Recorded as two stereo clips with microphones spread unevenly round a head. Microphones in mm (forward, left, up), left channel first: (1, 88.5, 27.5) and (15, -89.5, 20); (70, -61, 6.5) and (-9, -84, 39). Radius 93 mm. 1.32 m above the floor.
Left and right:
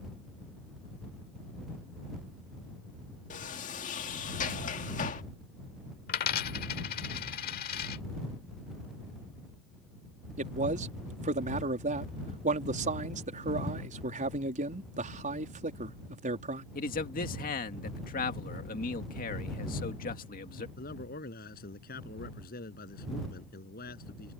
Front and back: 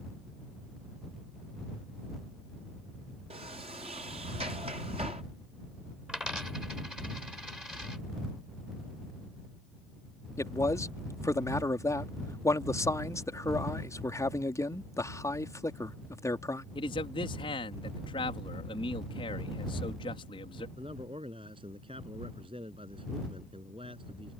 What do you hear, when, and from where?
3.3 s a sliding door: 145° left
6.1 s a dropped coin: 125° left
10.4 s a man speaking: 35° right
16.8 s a man speaking: 50° left
20.8 s a man speaking: 135° left